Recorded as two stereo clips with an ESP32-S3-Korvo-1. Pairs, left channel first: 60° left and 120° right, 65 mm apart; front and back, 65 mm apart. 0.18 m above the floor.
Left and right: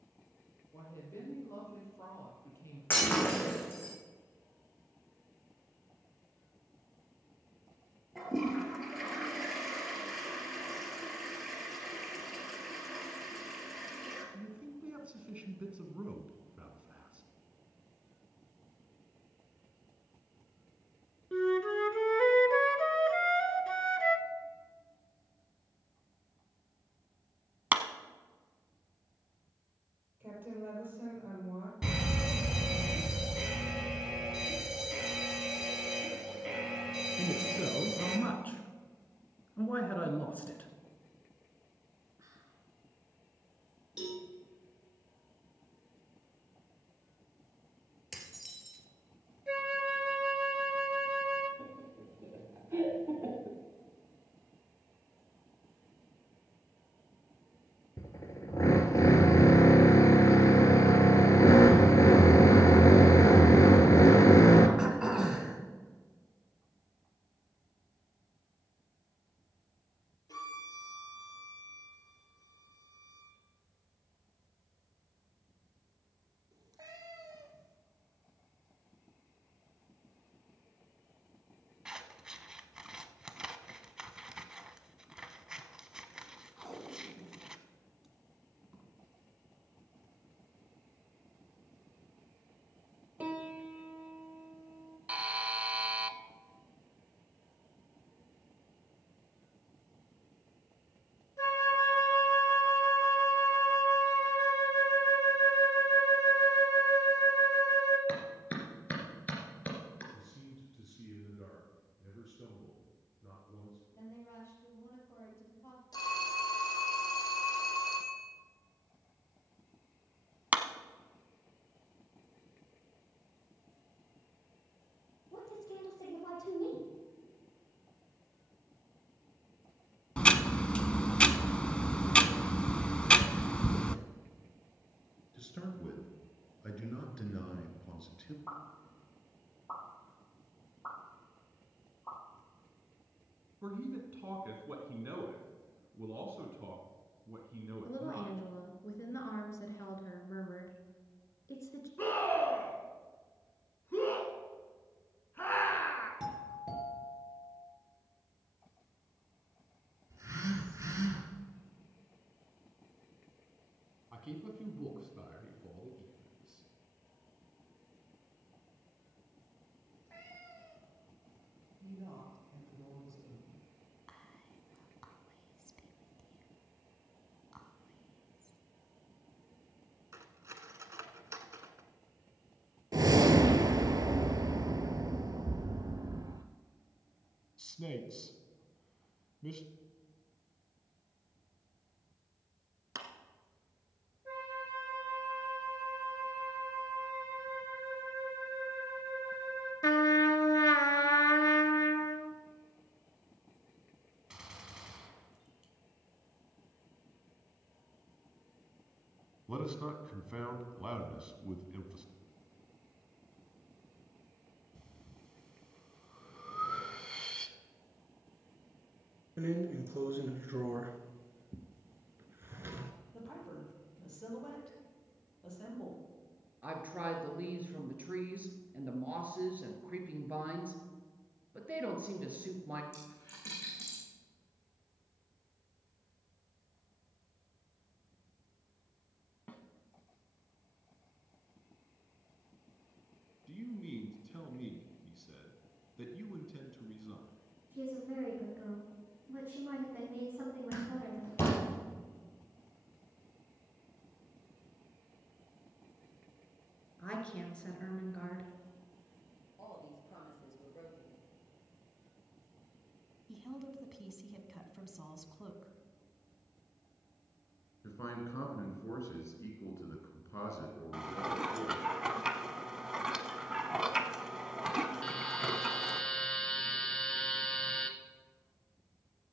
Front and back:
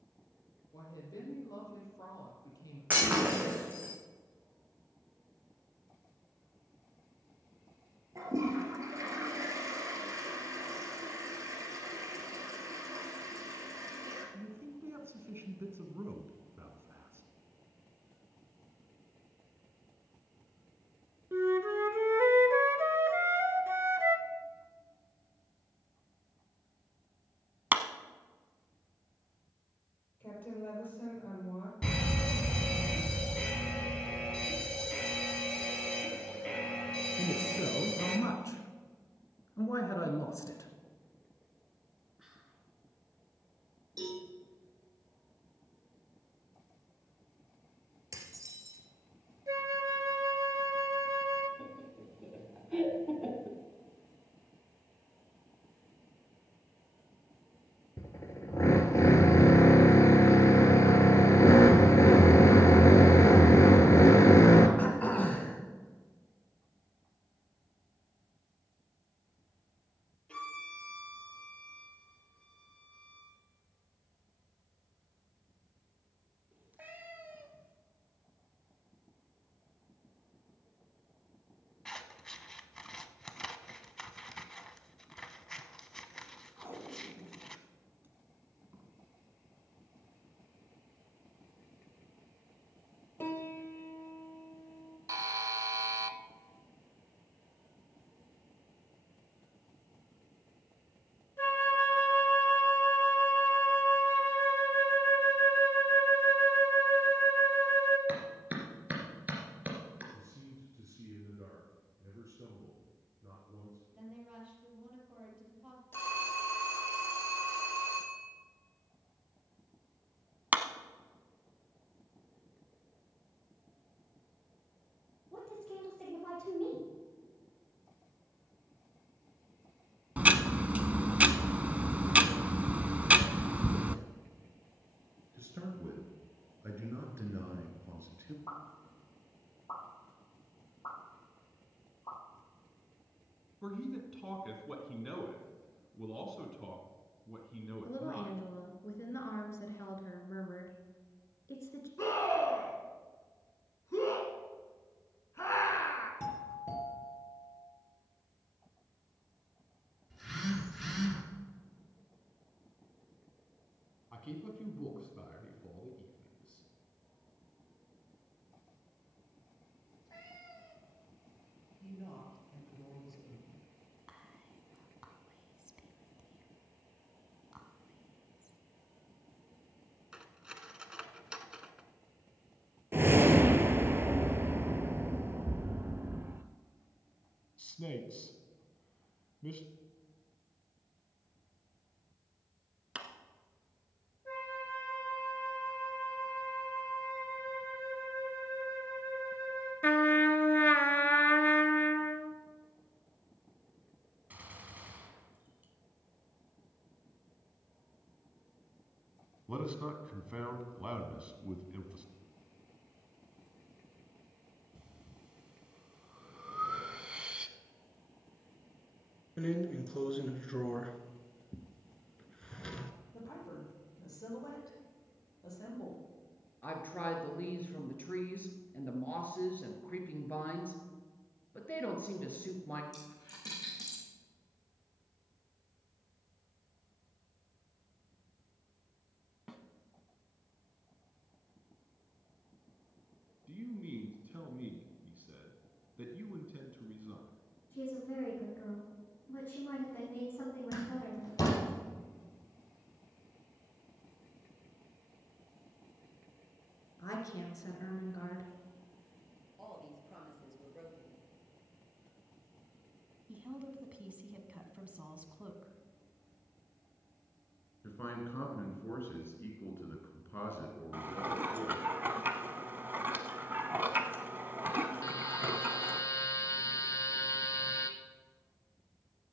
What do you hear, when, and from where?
0.7 s a woman speaking: 15° left, 4.5 m
2.9 s breaking glass: 120° left, 4 m
8.2 s a toilet flushing: 150° left, 3 m
14.3 s a man speaking: straight behind, 1.6 m
21.3 s a flute: 135° left, 0.8 m
27.7 s a clap: 155° right, 0.9 m
30.2 s a woman speaking: 60° right, 5 m
31.8 s a fire alarm: 55° right, 2 m
37.2 s a man speaking: 5° left, 1.8 m
42.2 s whispering: 95° right, 2.5 m
44.0 s a cowbell: 160° left, 5 m
48.1 s dishes clattering: 150° left, 2.5 m
49.5 s a flute: 165° left, 0.9 m
51.6 s laughter: 100° right, 1.4 m
58.0 s a drill: 30° left, 1.1 m
64.8 s throat clearing: 45° right, 2.0 m
70.3 s a violin: 70° left, 3.5 m
76.5 s a cat meowing: 120° right, 1.6 m
81.8 s scissors: 65° right, 0.7 m
86.6 s tape being pulled: 155° left, 1.8 m
93.2 s a piano: 55° right, 1.3 m
95.1 s a buzzer: 175° left, 0.6 m
101.4 s a flute: 45° left, 1.6 m
108.1 s a clap: 120° left, 2.5 m
110.1 s a man speaking: 155° left, 3 m
113.9 s a woman speaking: 110° left, 5 m
115.9 s a phone ringing: 55° left, 3.5 m
120.5 s a clap: 155° right, 0.9 m
125.3 s a woman speaking: 85° left, 3.5 m
130.2 s ticking: 125° left, 0.5 m
135.3 s a man speaking: 140° left, 2.5 m
138.5 s a pop: 5° right, 6.5 m
143.6 s a man speaking: 85° right, 1.5 m
147.8 s a woman speaking: 30° left, 2 m
152.0 s a scream: 15° left, 2.5 m
156.2 s a doorbell: 45° right, 4.5 m
160.1 s a phone buzzing: 85° right, 3 m
164.1 s a man speaking: 55° right, 1.8 m
169.8 s a cat meowing: straight ahead, 6.5 m
171.8 s a woman speaking: 85° right, 3.5 m
174.1 s whispering: 125° left, 1.0 m
180.1 s cutlery clinking: 105° right, 0.9 m
182.9 s a whoosh: 125° right, 0.6 m
187.6 s a man speaking: straight ahead, 1.0 m
192.9 s a clap: 110° right, 1.5 m
194.2 s a flute: 60° right, 4.5 m
199.8 s a trumpet: 55° left, 0.7 m
204.3 s a gunshot: 175° left, 1.5 m
209.5 s a man speaking: 165° right, 1.5 m
214.8 s breathing: 125° left, 0.8 m
219.4 s a drawer: 75° right, 1.2 m
223.1 s a woman speaking: 15° right, 5.5 m
226.6 s a woman speaking: 60° right, 2.5 m
232.9 s a dropped coin: 10° left, 5.5 m
239.5 s a snare drum: 100° left, 1.2 m
243.5 s a man speaking: 150° left, 1.1 m
247.7 s a woman speaking: 60° right, 6 m
250.7 s a door slam: 10° left, 3.5 m
257.0 s a woman speaking: 10° right, 3 m
259.6 s a woman speaking: 90° left, 3.5 m
263.3 s a woman speaking: 160° left, 1.5 m
267.8 s a man speaking: 40° left, 2.5 m
270.9 s dishes clattering: 170° left, 0.8 m
275.0 s a buzzer: 15° right, 1.2 m